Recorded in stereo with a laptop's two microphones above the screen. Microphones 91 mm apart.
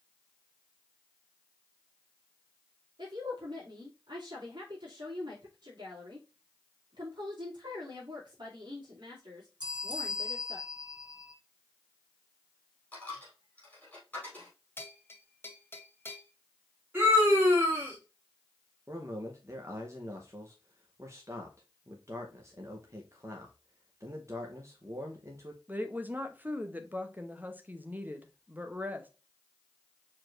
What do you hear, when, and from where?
3.0 s a woman speaking: 55° right (ahead or behind), 2.5 m
9.6 s a bell: 50° right (ahead or behind), 1.4 m
12.9 s a dropped coin: 20° left (ahead or behind), 3.5 m
14.8 s a bell: 25° left (ahead or behind), 1.5 m
16.9 s a scream: 20° right (ahead or behind), 2.5 m
18.9 s a man speaking: 35° right (ahead or behind), 0.8 m
25.7 s a woman speaking: 20° right (ahead or behind), 0.7 m